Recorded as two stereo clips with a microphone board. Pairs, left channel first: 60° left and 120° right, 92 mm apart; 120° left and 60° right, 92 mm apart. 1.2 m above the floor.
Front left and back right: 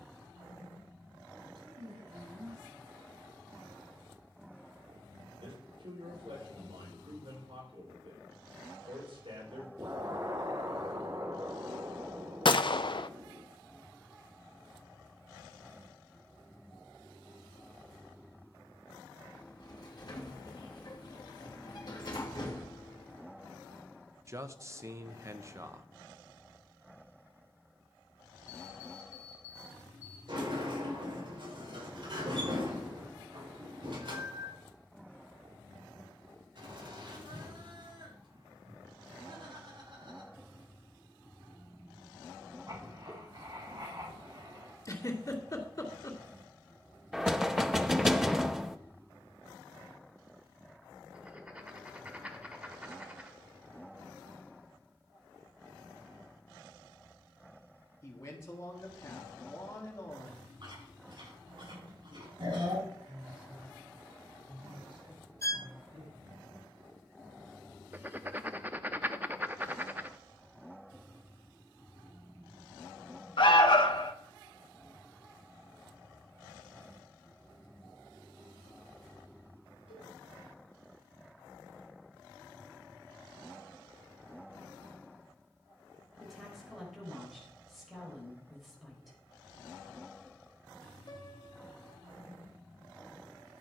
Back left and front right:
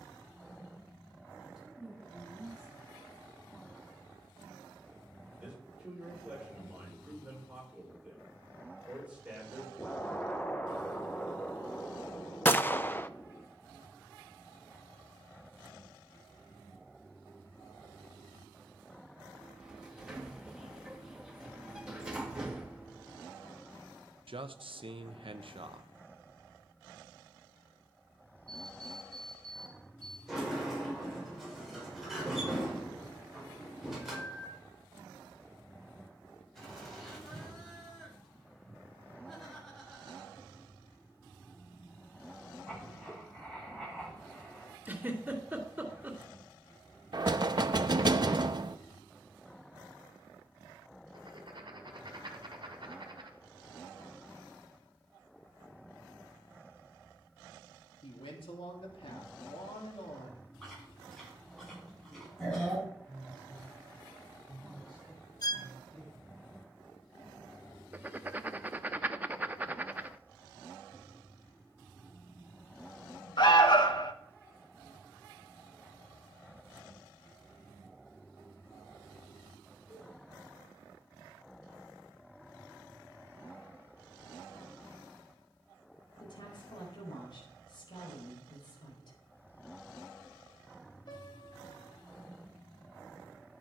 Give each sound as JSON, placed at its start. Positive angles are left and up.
{"t": 1.4, "sound": "a woman speaking", "azimuth_deg": -140, "distance_m": 7.5}
{"t": 5.4, "sound": "a man speaking", "azimuth_deg": -135, "distance_m": 5.5}
{"t": 9.8, "sound": "an explosion", "azimuth_deg": -170, "distance_m": 1.2}
{"t": 12.4, "sound": "a gunshot", "azimuth_deg": 55, "distance_m": 0.5}
{"t": 19.3, "sound": "a sliding door", "azimuth_deg": 20, "distance_m": 2.0}
{"t": 24.3, "sound": "a man speaking", "azimuth_deg": -65, "distance_m": 0.9}
{"t": 28.5, "sound": "an alarm clock", "azimuth_deg": 115, "distance_m": 5.0}
{"t": 30.3, "sound": "a sliding door", "azimuth_deg": -145, "distance_m": 4.5}
{"t": 36.5, "sound": "laughter", "azimuth_deg": -155, "distance_m": 6.5}
{"t": 42.7, "sound": "writing", "azimuth_deg": -155, "distance_m": 9.0}
{"t": 44.9, "sound": "a giggle", "azimuth_deg": 10, "distance_m": 2.5}
{"t": 47.1, "sound": "knocking", "azimuth_deg": -35, "distance_m": 0.6}
{"t": 51.1, "sound": "writing", "azimuth_deg": -45, "distance_m": 1.9}
{"t": 58.0, "sound": "a man speaking", "azimuth_deg": 115, "distance_m": 3.0}
{"t": 60.6, "sound": "chewing", "azimuth_deg": -155, "distance_m": 7.0}
{"t": 62.9, "sound": "a woman speaking", "azimuth_deg": -95, "distance_m": 3.0}
{"t": 65.4, "sound": "a violin", "azimuth_deg": 100, "distance_m": 0.7}
{"t": 67.9, "sound": "writing", "azimuth_deg": -100, "distance_m": 0.6}
{"t": 73.4, "sound": "an alarm", "azimuth_deg": 85, "distance_m": 1.0}
{"t": 79.9, "sound": "a cowbell", "azimuth_deg": -130, "distance_m": 5.0}
{"t": 86.2, "sound": "a woman speaking", "azimuth_deg": 150, "distance_m": 5.0}
{"t": 91.1, "sound": "a piano", "azimuth_deg": 90, "distance_m": 1.8}